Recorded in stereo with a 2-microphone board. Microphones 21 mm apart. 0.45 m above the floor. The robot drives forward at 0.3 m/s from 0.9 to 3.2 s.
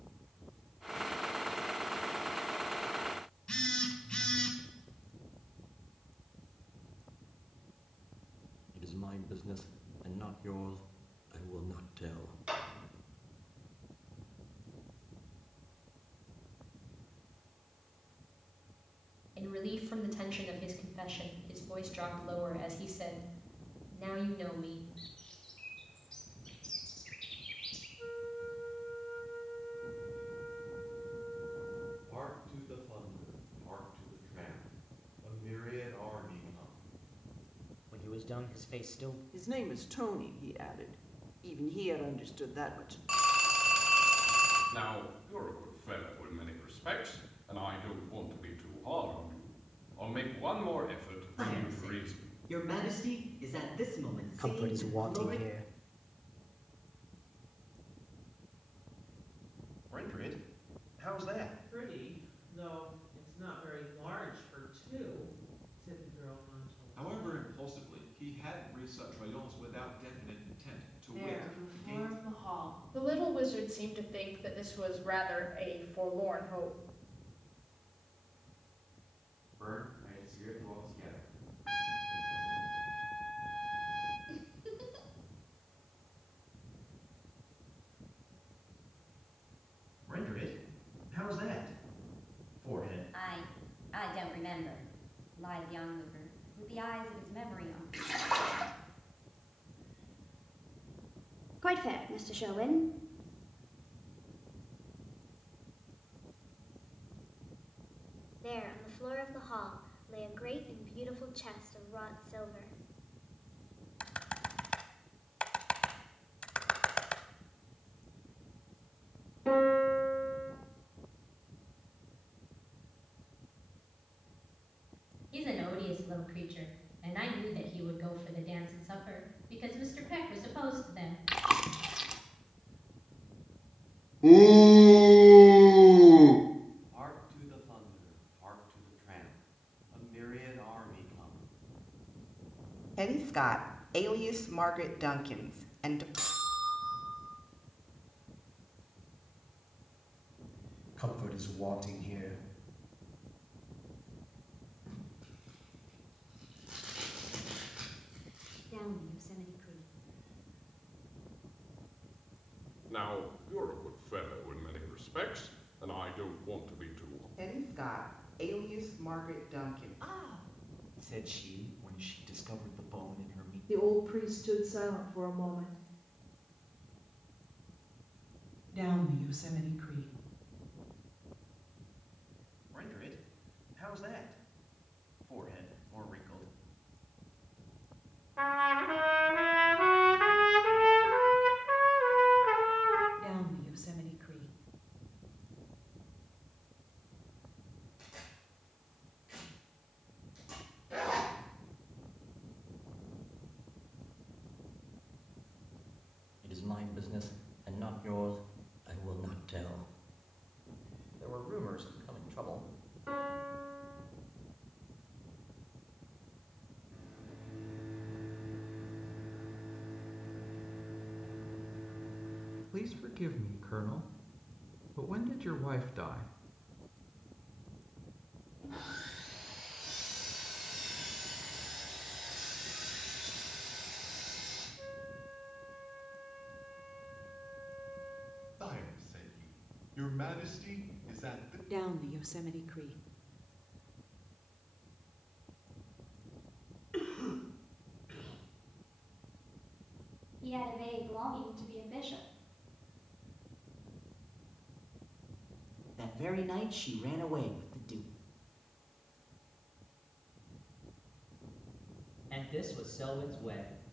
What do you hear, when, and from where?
3.5 s a phone buzzing: 35° left (ahead or behind), 1.5 m
8.7 s a man speaking: 25° left (ahead or behind), 0.9 m
12.5 s a clap: 75° right (ahead or behind), 6 m
19.4 s a woman speaking: 30° right (ahead or behind), 1.8 m
25.0 s a bird: 25° left (ahead or behind), 1.9 m
28.0 s a flute: 30° left (ahead or behind), 1.7 m
32.1 s a man speaking: 85° right, 7 m
37.9 s a man speaking: 30° left (ahead or behind), 0.8 m
39.3 s a woman speaking: 5° right (ahead or behind), 1.0 m
43.1 s a phone ringing: 30° right (ahead or behind), 1.7 m
44.7 s a man speaking: 20° right (ahead or behind), 3 m
51.4 s a man speaking: 10° right (ahead or behind), 5 m
54.4 s a man speaking: 5° left (ahead or behind), 0.8 m
59.9 s a man speaking: 15° right (ahead or behind), 2 m
61.7 s a woman speaking: 80° right, 5.5 m
67.0 s a man speaking: 50° right (ahead or behind), 4 m
71.1 s a woman speaking: 70° right (ahead or behind), 3 m
72.9 s a woman speaking: 35° right (ahead or behind), 2 m
79.6 s a man speaking: 75° right (ahead or behind), 3 m
81.7 s a trumpet: 10° left (ahead or behind), 1.0 m
84.3 s a giggle: 45° right (ahead or behind), 2 m
90.1 s a man speaking: 65° right (ahead or behind), 5 m
93.1 s a woman speaking: 30° left (ahead or behind), 3.5 m
97.9 s a splash: 10° right (ahead or behind), 1.0 m
101.6 s a woman speaking: 30° right (ahead or behind), 1.4 m
108.4 s a woman speaking: 30° left (ahead or behind), 1.2 m
114.0 s typing on a keyboard: 80° left, 0.6 m
119.5 s a piano: 10° right (ahead or behind), 4 m
125.3 s a woman speaking: 65° right (ahead or behind), 3.5 m
131.3 s chewing: 25° right (ahead or behind), 0.8 m
134.2 s a shout: 20° left (ahead or behind), 0.9 m
136.9 s a man speaking: 70° right (ahead or behind), 2.5 m
143.0 s a woman speaking: 20° left (ahead or behind), 0.9 m
146.1 s a bell: 35° right (ahead or behind), 0.7 m
151.0 s a man speaking: 30° left (ahead or behind), 2.5 m
154.9 s tape being pulled: 85° right, 4 m
158.7 s a woman speaking: 10° left (ahead or behind), 1.4 m
162.9 s a man speaking: centre (ahead or behind), 1.5 m
167.4 s a woman speaking: 35° right (ahead or behind), 1.5 m
170.0 s a man speaking: 65° right (ahead or behind), 1.7 m
173.7 s a woman speaking: 25° right (ahead or behind), 1.0 m
178.7 s a woman speaking: 60° right (ahead or behind), 3 m
182.7 s a man speaking: 20° right (ahead or behind), 2 m
188.4 s a trumpet: 55° right (ahead or behind), 1.5 m
193.2 s a woman speaking: 55° right (ahead or behind), 2 m
198.0 s tearing paper: 40° right (ahead or behind), 6.5 m
200.9 s a zipper: 60° right (ahead or behind), 4.5 m
206.4 s a man speaking: 35° right (ahead or behind), 2.0 m
211.2 s a man speaking: 45° right (ahead or behind), 1.3 m
213.1 s a piano: 80° right, 3.5 m
216.9 s a microwave: 75° right (ahead or behind), 2 m
222.7 s a man speaking: 25° right (ahead or behind), 1.2 m
228.6 s sawing: 20° right (ahead or behind), 6 m
234.8 s a flute: 35° right (ahead or behind), 2 m
238.6 s a man speaking: 65° right (ahead or behind), 2 m
241.7 s a woman speaking: 25° right (ahead or behind), 0.8 m
246.9 s a cough: 45° left (ahead or behind), 2.5 m
250.4 s a woman speaking: 35° right (ahead or behind), 6.5 m
256.0 s a man speaking: 20° right (ahead or behind), 1.4 m
262.3 s a man speaking: 40° left (ahead or behind), 2.5 m